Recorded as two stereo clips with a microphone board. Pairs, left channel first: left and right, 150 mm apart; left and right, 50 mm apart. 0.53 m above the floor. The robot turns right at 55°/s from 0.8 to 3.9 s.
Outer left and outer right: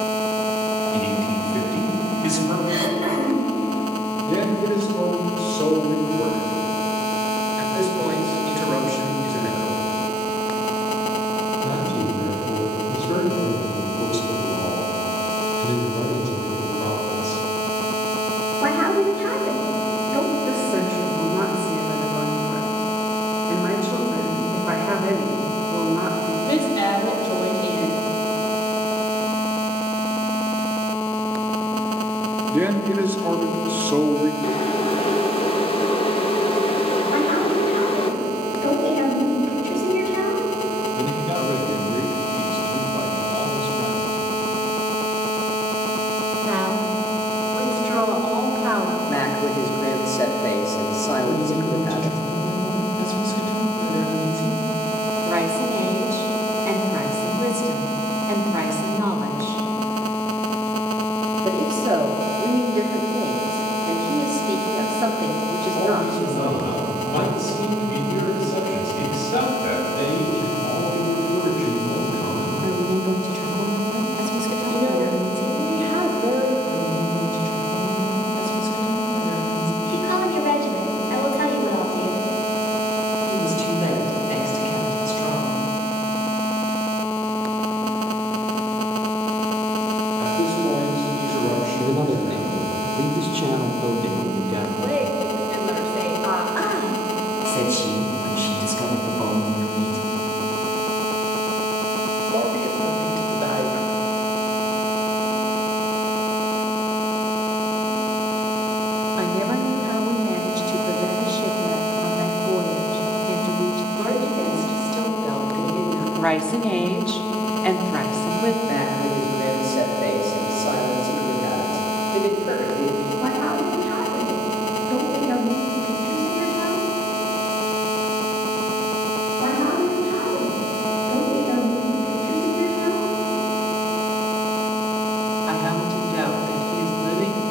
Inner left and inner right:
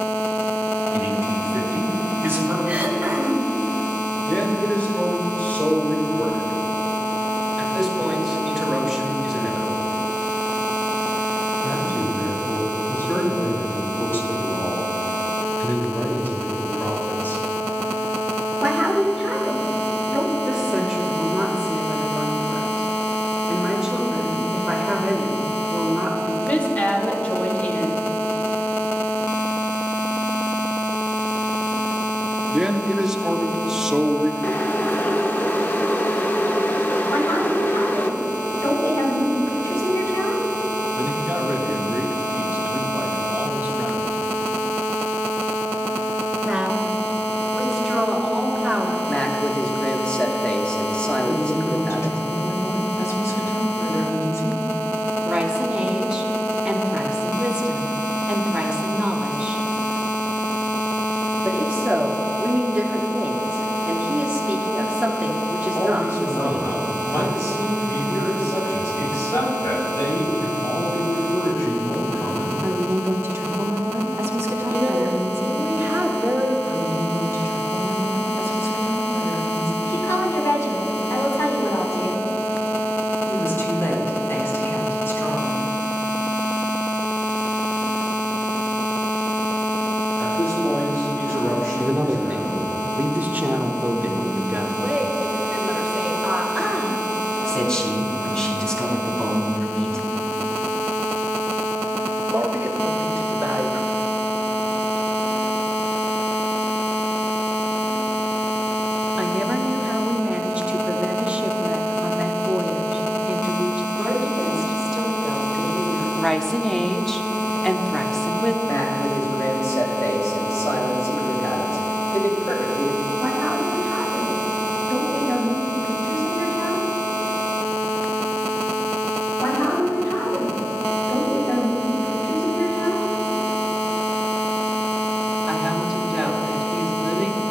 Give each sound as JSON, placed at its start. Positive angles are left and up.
{"t": 0.9, "sound": "a man speaking", "side_deg": -50, "distance_m": 2.5}
{"t": 2.7, "sound": "throat clearing", "azimuth_deg": -150, "distance_m": 1.7}
{"t": 4.2, "sound": "a man speaking", "side_deg": 30, "distance_m": 2.5}
{"t": 7.6, "sound": "a man speaking", "side_deg": 5, "distance_m": 4.0}
{"t": 11.6, "sound": "a man speaking", "side_deg": 45, "distance_m": 3.0}
{"t": 18.6, "sound": "a woman speaking", "side_deg": -10, "distance_m": 1.4}
{"t": 20.4, "sound": "a woman speaking", "side_deg": -15, "distance_m": 1.5}
{"t": 26.4, "sound": "a woman speaking", "side_deg": 25, "distance_m": 2.5}
{"t": 32.5, "sound": "a man speaking", "side_deg": -10, "distance_m": 0.8}
{"t": 34.4, "sound": "boiling", "side_deg": 35, "distance_m": 0.7}
{"t": 37.1, "sound": "a woman speaking", "side_deg": 70, "distance_m": 3.5}
{"t": 41.0, "sound": "a man speaking", "side_deg": -35, "distance_m": 1.2}
{"t": 46.4, "sound": "a woman speaking", "side_deg": -5, "distance_m": 2.5}
{"t": 49.1, "sound": "a man speaking", "side_deg": 20, "distance_m": 1.1}
{"t": 51.2, "sound": "a woman speaking", "side_deg": 65, "distance_m": 3.0}
{"t": 55.2, "sound": "a woman speaking", "side_deg": -20, "distance_m": 1.9}
{"t": 61.4, "sound": "a woman speaking", "side_deg": -25, "distance_m": 1.0}
{"t": 65.8, "sound": "a man speaking", "side_deg": 75, "distance_m": 3.0}
{"t": 72.6, "sound": "a woman speaking", "side_deg": -50, "distance_m": 1.3}
{"t": 74.7, "sound": "a woman speaking", "side_deg": -50, "distance_m": 1.7}
{"t": 76.7, "sound": "a woman speaking", "side_deg": 60, "distance_m": 2.5}
{"t": 79.8, "sound": "a woman speaking", "side_deg": 70, "distance_m": 3.0}
{"t": 83.3, "sound": "a woman speaking", "side_deg": 50, "distance_m": 4.0}
{"t": 90.2, "sound": "a man speaking", "side_deg": 50, "distance_m": 3.0}
{"t": 91.8, "sound": "a man speaking", "side_deg": -35, "distance_m": 1.2}
{"t": 94.8, "sound": "a woman speaking", "side_deg": -10, "distance_m": 2.5}
{"t": 96.5, "sound": "a man speaking", "side_deg": 15, "distance_m": 3.0}
{"t": 102.3, "sound": "a man speaking", "side_deg": -55, "distance_m": 1.7}
{"t": 109.2, "sound": "a woman speaking", "side_deg": -25, "distance_m": 0.8}
{"t": 113.9, "sound": "a woman speaking", "side_deg": -5, "distance_m": 3.0}
{"t": 116.2, "sound": "a woman speaking", "side_deg": 5, "distance_m": 0.9}
{"t": 118.6, "sound": "a man speaking", "side_deg": 65, "distance_m": 2.5}
{"t": 123.2, "sound": "a woman speaking", "side_deg": 15, "distance_m": 3.5}
{"t": 129.4, "sound": "a woman speaking", "side_deg": 65, "distance_m": 2.5}
{"t": 135.5, "sound": "a woman speaking", "side_deg": -5, "distance_m": 2.5}